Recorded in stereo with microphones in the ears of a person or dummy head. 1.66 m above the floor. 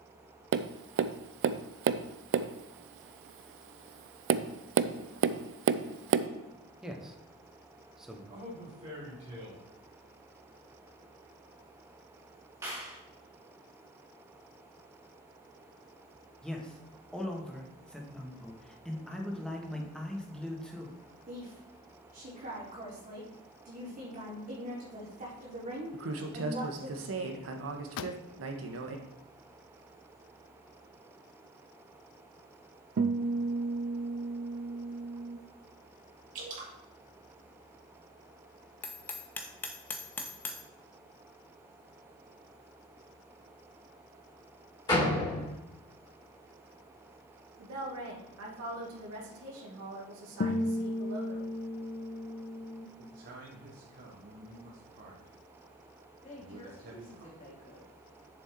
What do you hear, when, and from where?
0.5 s tapping: 60° right (ahead or behind), 0.5 m
6.8 s a man speaking: 5° right (ahead or behind), 1.3 m
8.3 s a man speaking: 25° right (ahead or behind), 4.5 m
12.6 s a clap: 15° right (ahead or behind), 2.5 m
16.4 s a man speaking: 5° left (ahead or behind), 1.7 m
21.3 s a woman speaking: 35° right (ahead or behind), 4 m
25.9 s a man speaking: 75° right (ahead or behind), 1.5 m
28.0 s a pop: 65° left (ahead or behind), 0.5 m
33.0 s a guitar: 55° right (ahead or behind), 0.8 m
36.4 s dripping: 45° right (ahead or behind), 2.5 m
38.8 s hammering: 10° left (ahead or behind), 0.9 m
44.9 s a door slam: 20° left (ahead or behind), 3.5 m
47.6 s a woman speaking: 75° right (ahead or behind), 2.5 m
50.4 s a guitar: 45° left (ahead or behind), 0.8 m
53.0 s a man speaking: 45° right (ahead or behind), 1.5 m
56.2 s a woman speaking: 30° left (ahead or behind), 3 m